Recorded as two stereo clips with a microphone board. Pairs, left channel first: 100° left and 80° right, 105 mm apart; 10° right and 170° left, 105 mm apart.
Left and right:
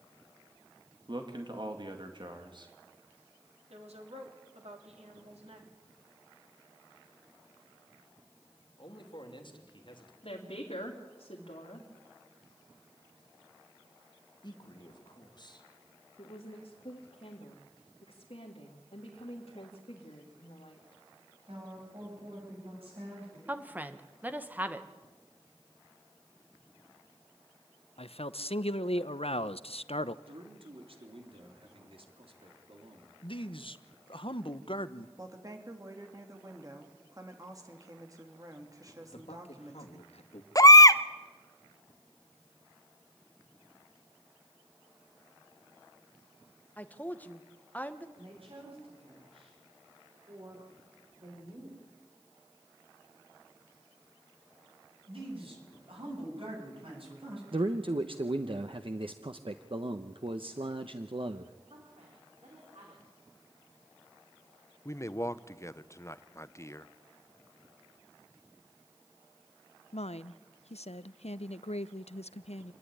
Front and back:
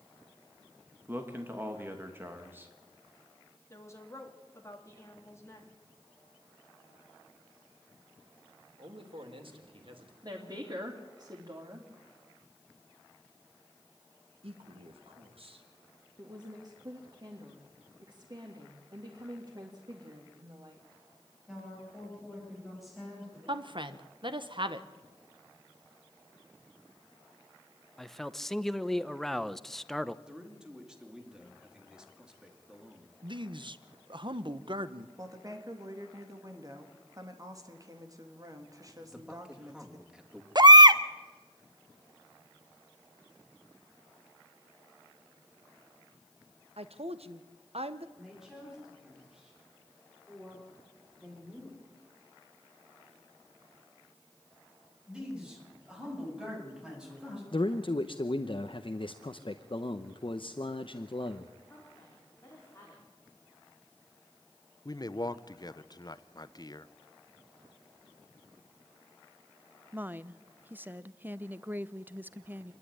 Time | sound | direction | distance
1.1 | a man speaking | 120° right | 1.9 m
3.7 | a woman speaking | 75° right | 3.5 m
8.8 | a man speaking | 140° left | 3 m
10.2 | a woman speaking | 120° left | 2.5 m
14.4 | a man speaking | 145° left | 2 m
16.2 | a woman speaking | 120° left | 2 m
21.5 | a woman speaking | 100° right | 8.5 m
23.5 | a woman speaking | 150° right | 1.4 m
28.0 | a man speaking | 75° left | 0.7 m
30.2 | a man speaking | 110° right | 2.5 m
33.2 | a man speaking | 130° left | 0.9 m
35.2 | a woman speaking | 135° right | 3 m
39.0 | a man speaking | 85° left | 2 m
40.5 | a baby crying | 145° left | 0.7 m
46.8 | a woman speaking | 175° left | 1.2 m
48.2 | a woman speaking | 105° right | 4 m
55.1 | a man speaking | 105° right | 9.5 m
57.5 | a man speaking | 45° right | 0.8 m
61.7 | a woman speaking | 70° right | 4.5 m
64.8 | a man speaking | 35° left | 0.7 m
69.9 | a woman speaking | 100° left | 0.6 m